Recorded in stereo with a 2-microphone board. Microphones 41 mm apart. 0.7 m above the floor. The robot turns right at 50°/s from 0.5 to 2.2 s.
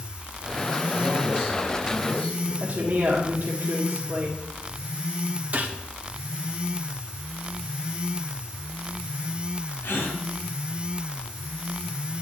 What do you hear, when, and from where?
0.9 s a man speaking: 50° right, 3 m; by 2.5 s 15° left, 3 m
2.6 s a woman speaking: 40° right (ahead or behind), 1.7 m
5.5 s a gunshot: 40° right (ahead or behind), 1.3 m
9.8 s a gasp: 65° left (ahead or behind), 3 m